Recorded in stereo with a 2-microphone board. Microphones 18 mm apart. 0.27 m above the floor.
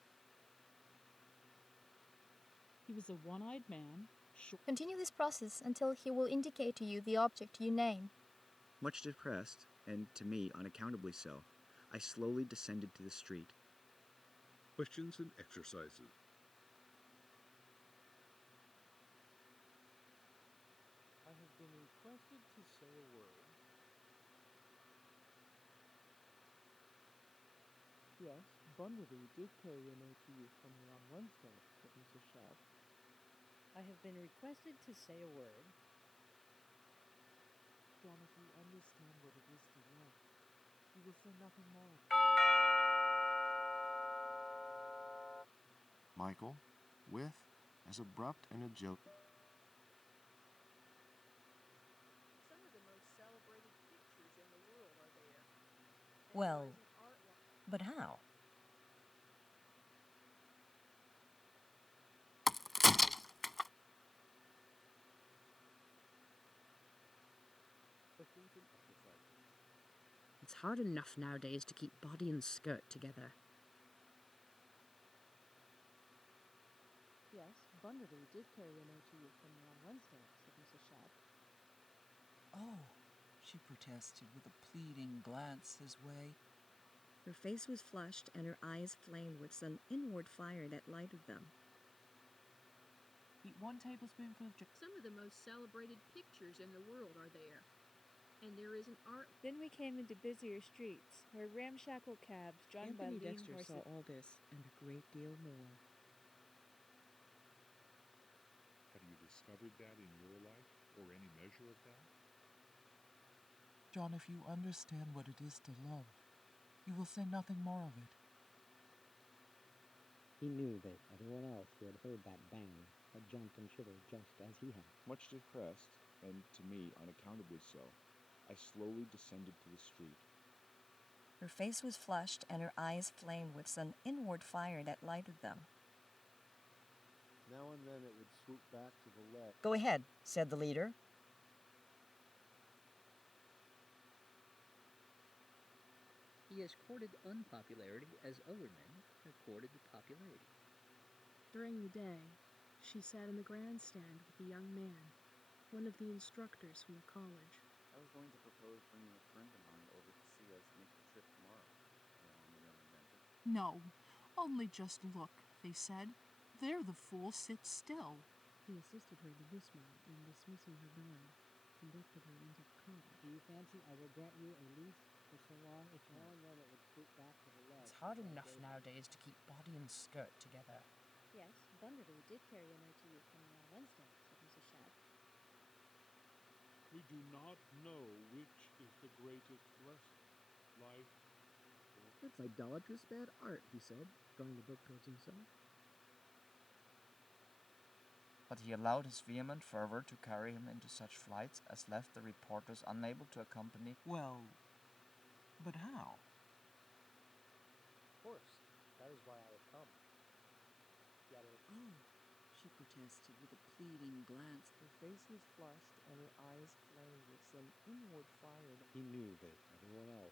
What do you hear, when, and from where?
2.9 s a woman speaking: 80° left
4.7 s a woman speaking: 10° right (ahead or behind)
8.8 s a man speaking: 40° right (ahead or behind)
14.8 s a man speaking: 35° left (ahead or behind)
21.2 s a man speaking: 15° left (ahead or behind)
28.2 s a woman speaking: 80° left
33.7 s a man speaking: 5° right (ahead or behind)
38.0 s a woman speaking: 80° left
42.1 s a doorbell: 20° left (ahead or behind)
46.2 s a man speaking: 10° left (ahead or behind)
49.1 s a guitar: 35° left (ahead or behind)
52.4 s a woman speaking: 35° left (ahead or behind)
56.3 s a woman speaking: 35° right (ahead or behind)
62.5 s a crack: 5° left (ahead or behind)
68.2 s a man speaking: 10° left (ahead or behind)
70.4 s a woman speaking: 40° left (ahead or behind)
77.3 s a woman speaking: 55° left (ahead or behind)
82.5 s a woman speaking: 15° right (ahead or behind)
87.3 s a woman speaking: 45° left (ahead or behind)
93.4 s a woman speaking: 20° left (ahead or behind)
94.8 s a woman speaking: 20° left (ahead or behind)
99.4 s a woman speaking: 30° left (ahead or behind)
102.8 s a woman speaking: 65° left (ahead or behind)
108.9 s a man speaking: 50° left (ahead or behind)
113.9 s a woman speaking: 40° right (ahead or behind)
120.4 s a man speaking: 80° left
125.1 s a man speaking: 60° left (ahead or behind)
131.4 s a woman speaking: 15° left (ahead or behind)
137.5 s a man speaking: 10° left (ahead or behind)
139.6 s a man speaking: centre (ahead or behind)
146.5 s a man speaking: 30° right (ahead or behind)
151.5 s a woman speaking: 65° left (ahead or behind)
157.9 s a man speaking: 30° left (ahead or behind)
163.4 s a woman speaking: 15° right (ahead or behind)
168.7 s a woman speaking: centre (ahead or behind)
173.2 s a man speaking: 35° left (ahead or behind)
176.1 s a man speaking: 40° left (ahead or behind)
177.8 s a woman speaking: 10° right (ahead or behind)
181.3 s a woman speaking: 70° left (ahead or behind)
186.9 s a man speaking: 75° left (ahead or behind)
192.2 s a man speaking: 15° left (ahead or behind)
198.5 s a man speaking: 30° left (ahead or behind)
204.1 s a woman speaking: 50° left (ahead or behind)
208.2 s a man speaking: centre (ahead or behind)
211.7 s a woman speaking: 15° left (ahead or behind)
214.8 s a woman speaking: 5° left (ahead or behind)
218.9 s a man speaking: 80° left